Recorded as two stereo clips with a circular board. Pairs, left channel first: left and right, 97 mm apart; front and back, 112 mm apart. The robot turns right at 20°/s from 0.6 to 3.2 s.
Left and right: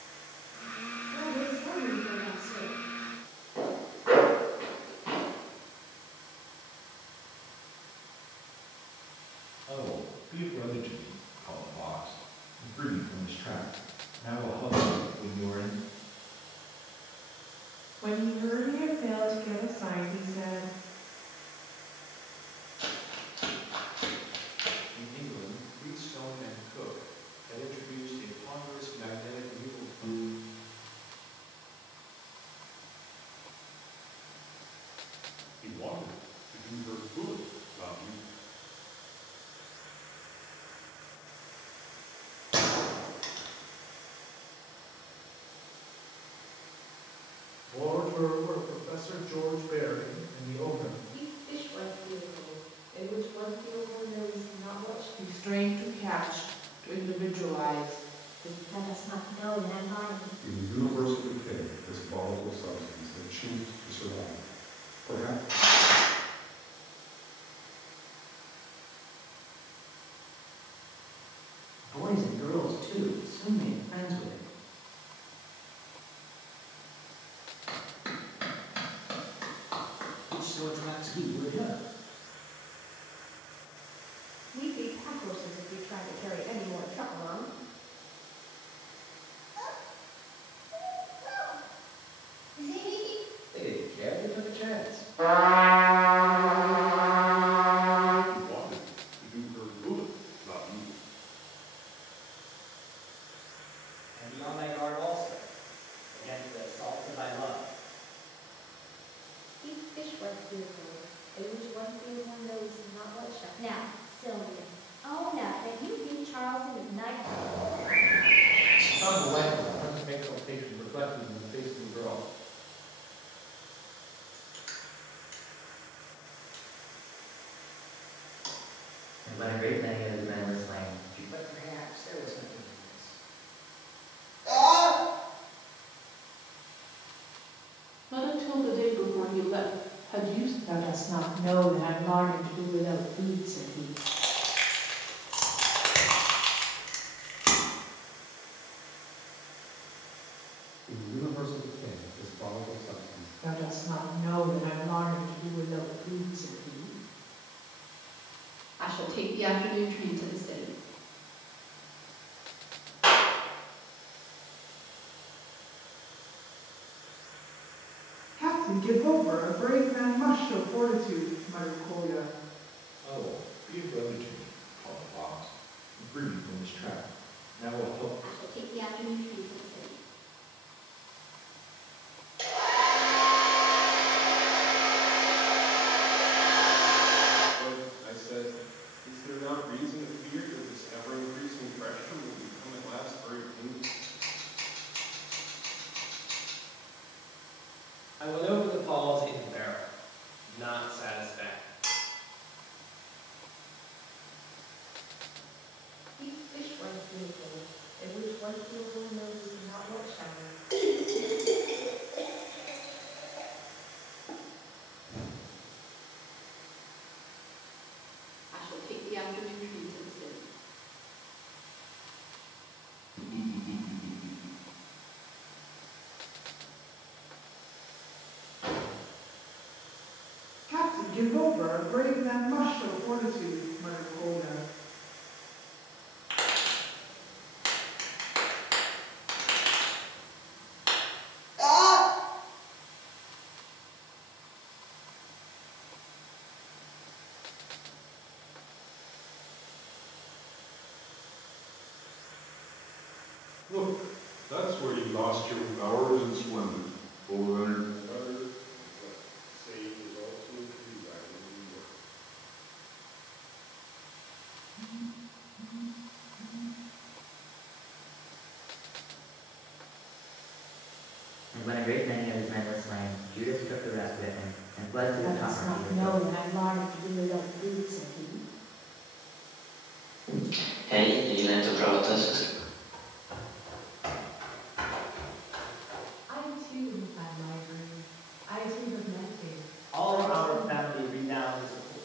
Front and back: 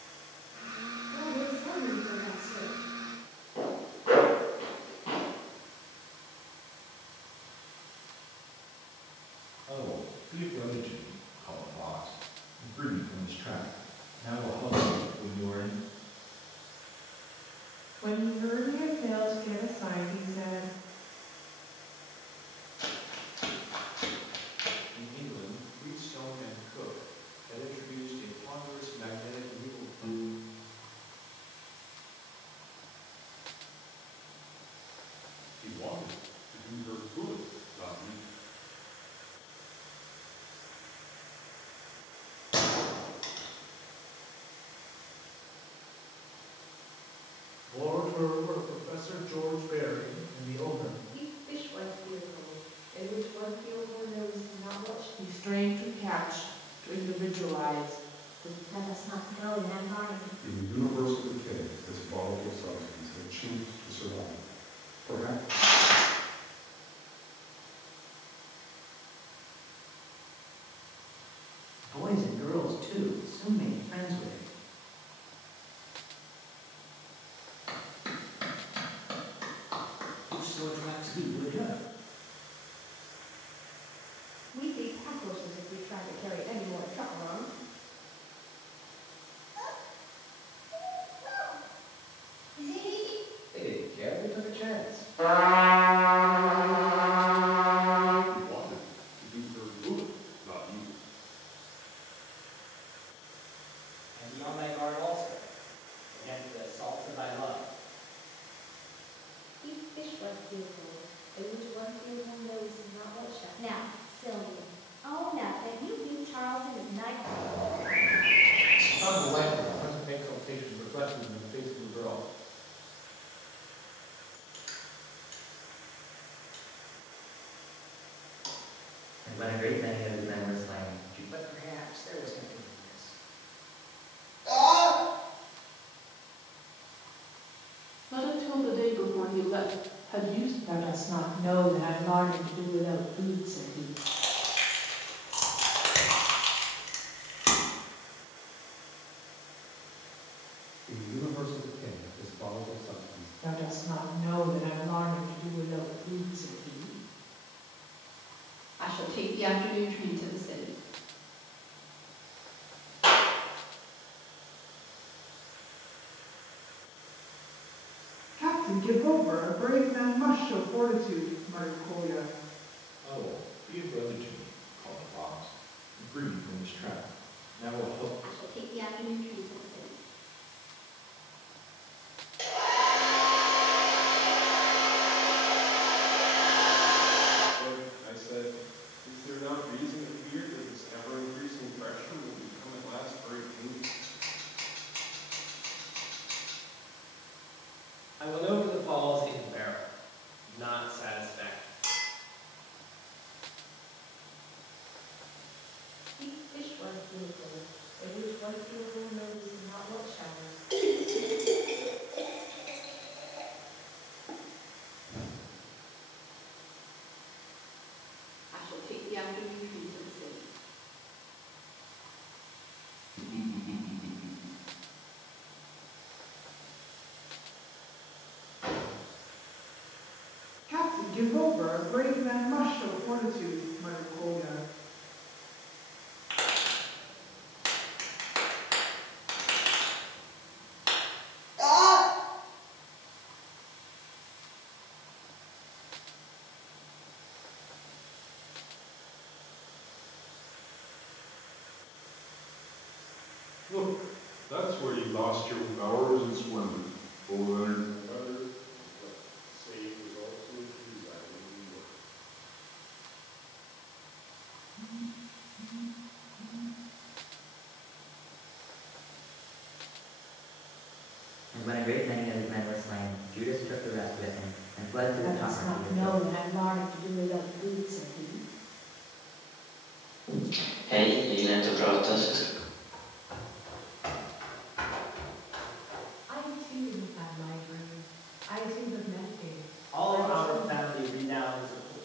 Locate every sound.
1.1 s a woman speaking: 75° right, 1.5 m; by 2.8 s 40° right, 1.5 m
3.5 s a zipper: 25° right, 1.9 m
9.7 s a man speaking: 150° left, 1.3 m
14.7 s a crack: 40° right, 1.9 m
18.0 s a woman speaking: 20° right, 1.4 m
22.8 s crumpling: 55° right, 0.6 m
24.9 s a man speaking: 10° left, 1.0 m
30.0 s a piano: 60° left, 0.7 m
35.6 s a man speaking: straight ahead, 0.8 m
42.5 s a gunshot: 45° right, 0.6 m
47.7 s a man speaking: 140° right, 1.6 m
51.1 s a woman speaking: 125° right, 1.6 m
55.2 s a woman speaking: 140° right, 0.8 m
58.7 s a woman speaking: 135° left, 1.5 m
60.4 s a man speaking: 155° right, 1.4 m
65.5 s crumpling: 70° right, 1.6 m
71.8 s a man speaking: 120° left, 1.0 m
77.7 s a clap: 150° right, 0.8 m
80.3 s a man speaking: 55° left, 0.9 m
84.5 s a woman speaking: 145° right, 1.7 m
89.5 s a child speaking: 65° right, 1.8 m
93.5 s a man speaking: 70° right, 1.2 m
95.2 s a trumpet: 50° right, 1.4 m
98.3 s a man speaking: 175° left, 0.9 m
104.2 s a man speaking: 160° right, 1.5 m
109.6 s a woman speaking: 10° right, 1.6 m
113.6 s a woman speaking: straight behind, 0.8 m
117.2 s a bird: 80° right, 1.1 m
118.9 s a man speaking: 25° right, 1.3 m
124.3 s crushing: 155° right, 0.9 m
129.2 s a man speaking: 120° right, 1.7 m
131.3 s a man speaking: 85° left, 0.7 m
134.4 s a scream: 35° right, 1.1 m
138.1 s a woman speaking: 45° right, 0.8 m
140.7 s a woman speaking: 135° right, 1.8 m
144.0 s crushing: 10° left, 0.6 m
150.9 s a man speaking: 60° right, 1.9 m
153.4 s a woman speaking: 55° right, 1.7 m
158.8 s a woman speaking: 45° right, 1.8 m
163.0 s a clap: 10° left, 1.4 m
168.4 s a woman speaking: 165° left, 1.5 m
173.0 s a man speaking: 175° right, 0.9 m
178.2 s a woman speaking: 90° right, 1.6 m
182.4 s a hair dryer: 70° right, 1.7 m
187.6 s a man speaking: 10° right, 1.4 m
193.8 s scissors: 110° right, 1.5 m
198.2 s a man speaking: 150° right, 0.9 m
201.8 s a clink: 170° left, 1.0 m
206.2 s a woman speaking: 25° right, 1.9 m
210.7 s a splash: 135° left, 0.6 m
215.1 s an explosion: 60° right, 1.3 m
218.5 s a woman speaking: 10° left, 0.8 m
223.2 s laughter: 140° left, 1.1 m
228.6 s a drawer: 75° right, 1.1 m
230.7 s a woman speaking: 100° right, 1.2 m
236.3 s tapping: 130° right, 0.9 m
241.6 s a scream: 175° left, 0.8 m
253.7 s a man speaking: 50° right, 0.8 m
255.8 s a man speaking: 20° right, 1.0 m
257.9 s a man speaking: 30° right, 1.4 m
264.8 s a phone buzzing: 85° right, 1.4 m
271.5 s a man speaking: 105° left, 1.3 m
275.2 s a woman speaking: 55° right, 2.0 m
280.3 s singing: 45° right, 1.8 m
282.6 s running footsteps: 95° right, 1.1 m; by 286.0 s 45° right, 3 m
286.3 s a woman speaking: 110° right, 1.9 m
289.9 s a man speaking: 25° left, 1.1 m